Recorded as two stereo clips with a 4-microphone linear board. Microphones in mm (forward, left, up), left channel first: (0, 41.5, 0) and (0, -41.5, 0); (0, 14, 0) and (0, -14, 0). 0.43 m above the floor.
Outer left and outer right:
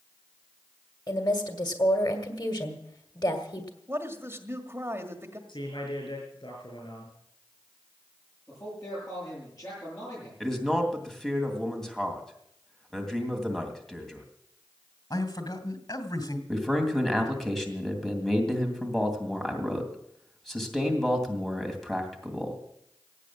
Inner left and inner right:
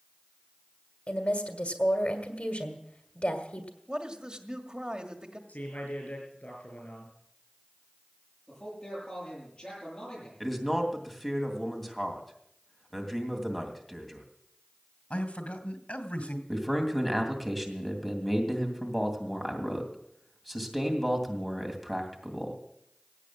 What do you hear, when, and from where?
1.1 s a woman speaking: 60° left (ahead or behind), 2.0 m
3.9 s a man speaking: 30° right (ahead or behind), 1.7 m
5.5 s a man speaking: 75° left (ahead or behind), 7 m
8.5 s a man speaking: 40° left (ahead or behind), 8 m
10.4 s a man speaking: 5° left (ahead or behind), 2.5 m
15.1 s a man speaking: 65° left (ahead or behind), 2.5 m
16.5 s a man speaking: 5° left (ahead or behind), 2.5 m